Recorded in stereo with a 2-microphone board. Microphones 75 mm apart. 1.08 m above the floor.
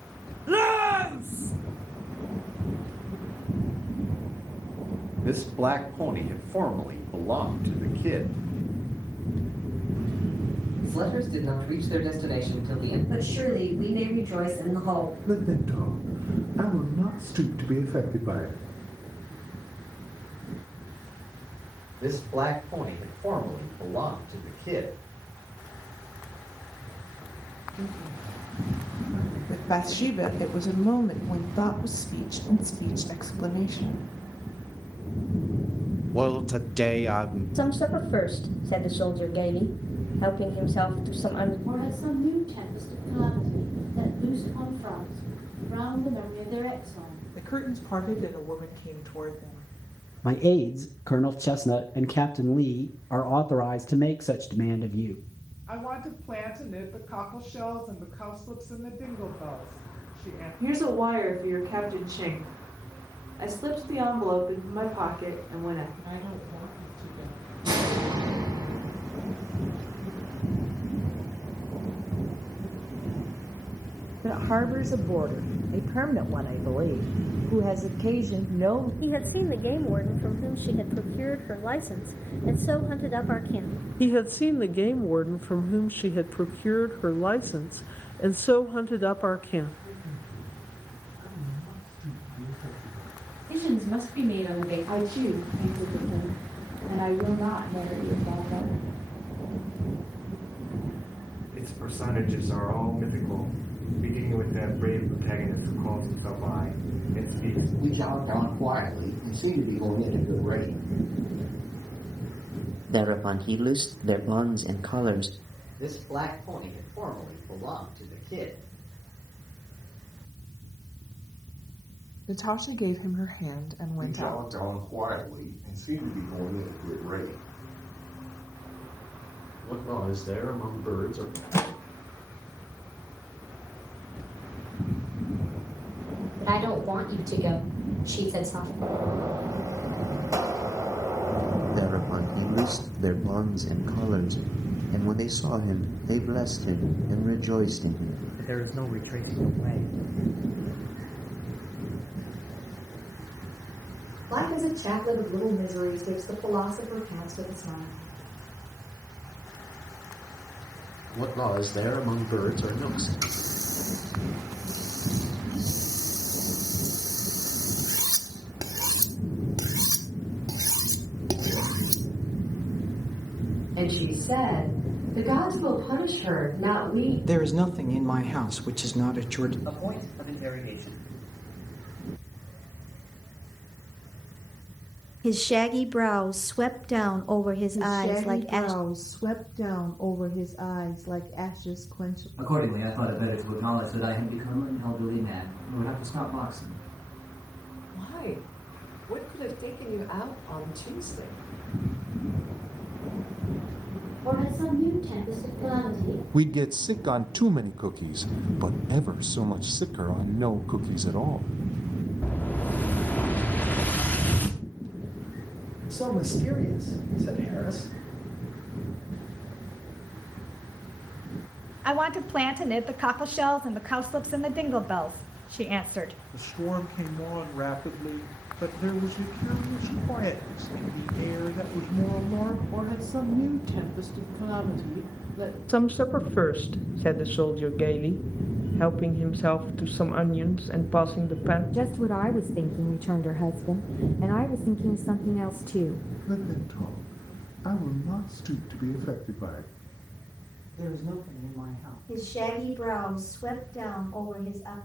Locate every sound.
0.5 s a shout: 30° right (ahead or behind), 1.3 m
5.2 s a man speaking: 35° right (ahead or behind), 1.8 m
10.8 s a man speaking: 75° right (ahead or behind), 8.5 m
13.1 s a woman speaking: 55° right (ahead or behind), 8 m
15.3 s a man speaking: 50° right (ahead or behind), 2.0 m
22.0 s a man speaking: 45° right (ahead or behind), 5 m
27.7 s a man speaking: 45° right (ahead or behind), 8 m
29.5 s a woman speaking: 55° left (ahead or behind), 1.7 m
36.1 s a man speaking: centre (ahead or behind), 0.7 m
37.5 s a woman speaking: 80° left, 1.6 m
41.7 s a woman speaking: 75° right (ahead or behind), 9.5 m
47.4 s a woman speaking: 55° left (ahead or behind), 2.0 m
50.2 s a man speaking: 45° left (ahead or behind), 0.7 m
55.7 s a woman speaking: 5° left (ahead or behind), 2 m
60.6 s a woman speaking: 55° right (ahead or behind), 2.5 m
66.0 s a woman speaking: 70° right (ahead or behind), 9.5 m
67.7 s a door slam: 80° right, 6.5 m
74.2 s a woman speaking: 45° right (ahead or behind), 0.6 m
79.0 s a woman speaking: 25° left (ahead or behind), 0.7 m
84.0 s a woman speaking: 30° left (ahead or behind), 0.5 m
89.8 s a man speaking: 85° right, 9 m
93.5 s a woman speaking: 35° right (ahead or behind), 6.5 m
94.9 s a woman speaking: 65° right (ahead or behind), 4 m
101.5 s a man speaking: 25° right (ahead or behind), 4.5 m
107.8 s a man speaking: 85° right, 10 m
112.9 s a man speaking: 80° right, 1.0 m
115.8 s a man speaking: 60° right (ahead or behind), 3.5 m
122.3 s a woman speaking: 60° left (ahead or behind), 1.0 m
124.0 s a man speaking: 50° right (ahead or behind), 8 m
129.6 s a man speaking: 10° left (ahead or behind), 4 m
131.3 s a microwave: 35° left (ahead or behind), 0.8 m
136.4 s a woman speaking: 50° right (ahead or behind), 4 m
138.8 s a gunshot: 50° right (ahead or behind), 2 m
141.8 s a man speaking: 60° right (ahead or behind), 0.8 m
148.4 s a man speaking: 30° left (ahead or behind), 1.1 m
154.3 s a woman speaking: 65° right (ahead or behind), 3.5 m
161.2 s a man speaking: 80° left, 2 m
163.2 s a running tap: 60° right (ahead or behind), 2.0 m
167.8 s cutlery clinking: 55° right (ahead or behind), 0.8 m
173.8 s a woman speaking: 80° right, 7 m
177.2 s a man speaking: 5° right (ahead or behind), 1.2 m
179.7 s a man speaking: 35° left (ahead or behind), 6 m
185.2 s a woman speaking: 5° left (ahead or behind), 0.9 m
187.7 s a woman speaking: 55° left (ahead or behind), 0.8 m
192.4 s a man speaking: 40° right (ahead or behind), 8.5 m
197.9 s a woman speaking: 85° left, 3 m
204.2 s a woman speaking: 75° right (ahead or behind), 4.5 m
206.3 s a man speaking: 90° right, 0.5 m
212.2 s an explosion: 20° left (ahead or behind), 0.9 m
215.9 s a man speaking: 5° left (ahead or behind), 5 m
221.8 s a woman speaking: 15° right (ahead or behind), 1.2 m
226.3 s a man speaking: 50° left (ahead or behind), 1.4 m
232.7 s a woman speaking: 55° right (ahead or behind), 2.5 m
235.7 s a woman speaking: 20° left (ahead or behind), 0.9 m
241.7 s a woman speaking: 25° left (ahead or behind), 0.6 m
246.3 s a man speaking: 65° left (ahead or behind), 1.5 m
250.7 s a man speaking: 45° right (ahead or behind), 5.5 m
252.1 s a woman speaking: 40° left (ahead or behind), 6 m